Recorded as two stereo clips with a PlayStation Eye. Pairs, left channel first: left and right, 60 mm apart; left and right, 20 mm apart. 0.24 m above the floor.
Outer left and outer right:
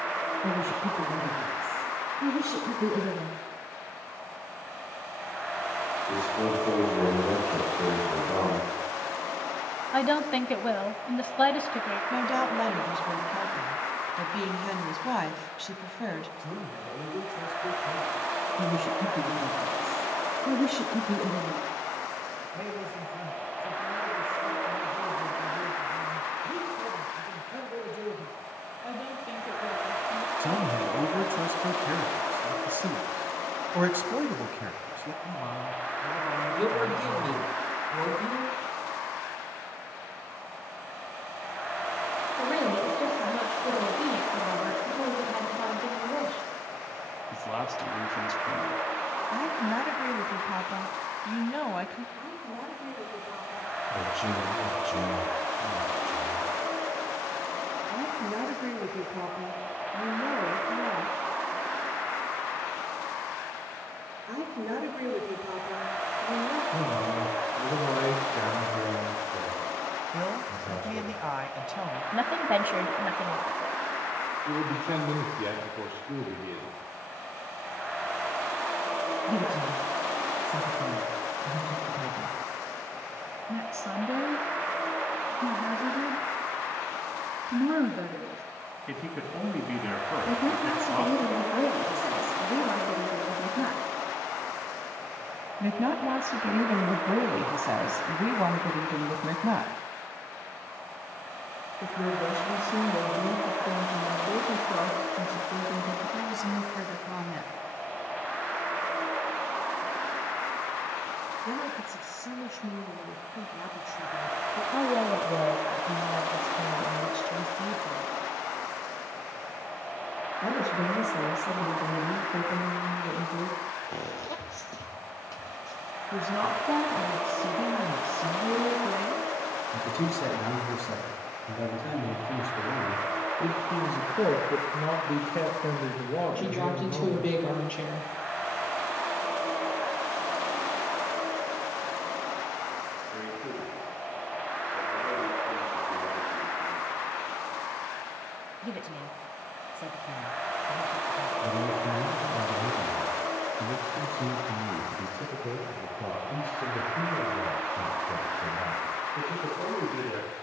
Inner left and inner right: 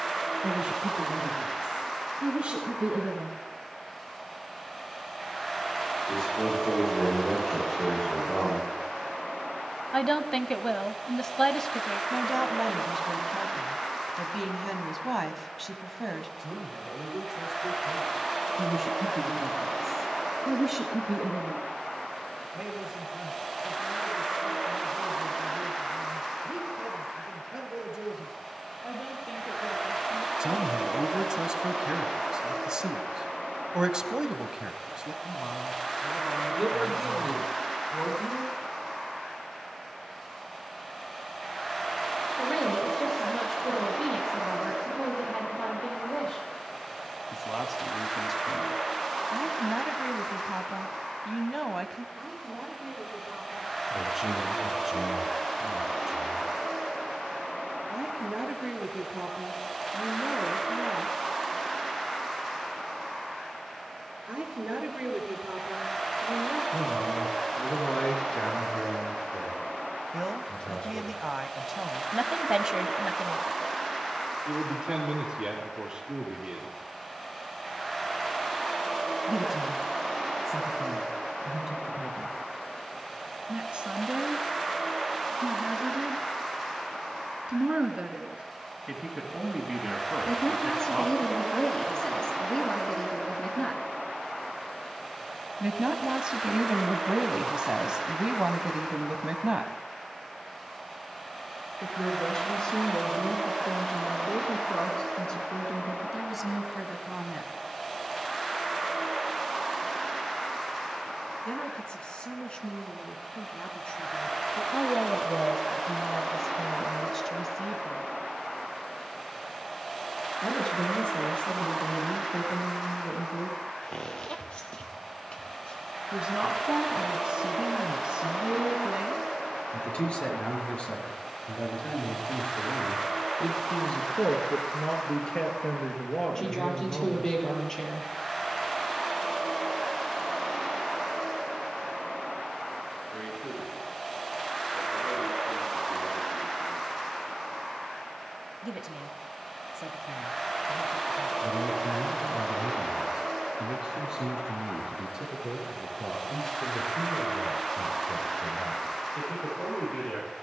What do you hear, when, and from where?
0.4 s a woman speaking: 50° right (ahead or behind), 4.5 m; by 3.3 s 60° right (ahead or behind), 3 m
6.1 s a man speaking: 35° left (ahead or behind), 10 m
9.9 s a woman speaking: 25° left (ahead or behind), 1.0 m
12.1 s a woman speaking: centre (ahead or behind), 1.7 m
16.4 s a man speaking: 10° right (ahead or behind), 8 m
18.6 s a woman speaking: centre (ahead or behind), 2.0 m
22.4 s a man speaking: 35° right (ahead or behind), 4.5 m
28.8 s a woman speaking: 10° left (ahead or behind), 6 m
30.4 s a man speaking: 35° right (ahead or behind), 1.3 m
35.2 s a man speaking: 45° left (ahead or behind), 1.7 m
36.5 s a woman speaking: 5° right (ahead or behind), 2.5 m
42.4 s a woman speaking: 20° left (ahead or behind), 7.5 m
47.3 s a man speaking: 10° left (ahead or behind), 1.5 m
49.3 s a woman speaking: 10° left (ahead or behind), 1.2 m
52.1 s a woman speaking: 5° left (ahead or behind), 9 m
53.9 s a man speaking: 5° right (ahead or behind), 2.5 m
57.9 s a woman speaking: 35° right (ahead or behind), 4 m
64.3 s a woman speaking: 70° right (ahead or behind), 4 m
66.7 s a man speaking: 45° left (ahead or behind), 4 m
70.1 s a man speaking: 15° right (ahead or behind), 1.0 m
72.1 s a woman speaking: 30° right (ahead or behind), 1.0 m
74.5 s a man speaking: 45° right (ahead or behind), 6 m
79.3 s a woman speaking: 20° right (ahead or behind), 2 m
83.5 s a woman speaking: 55° right (ahead or behind), 2.5 m
88.9 s a man speaking: 5° right (ahead or behind), 2 m
90.2 s a woman speaking: 45° left (ahead or behind), 3.5 m
95.6 s a woman speaking: 40° right (ahead or behind), 1.3 m
101.8 s a woman speaking: 45° left (ahead or behind), 3.5 m
106.0 s a woman speaking: centre (ahead or behind), 2.0 m
111.5 s a woman speaking: 60° left (ahead or behind), 2.5 m
114.7 s a woman speaking: 20° left (ahead or behind), 1.0 m
120.4 s a woman speaking: 65° left (ahead or behind), 5.5 m
123.8 s footsteps: 50° left (ahead or behind), 1.7 m; by 126.0 s 75° left (ahead or behind), 3 m
126.1 s a woman speaking: 45° right (ahead or behind), 1.9 m
129.7 s a man speaking: 60° left (ahead or behind), 5.5 m
133.7 s a man speaking: 55° left (ahead or behind), 4 m
136.3 s a woman speaking: 20° left (ahead or behind), 7 m
143.1 s a man speaking: 55° left (ahead or behind), 8 m
148.6 s a woman speaking: 20° right (ahead or behind), 1.4 m
151.4 s a man speaking: 40° right (ahead or behind), 5 m
156.3 s a man speaking: 40° left (ahead or behind), 4 m
159.2 s a man speaking: 80° left, 9 m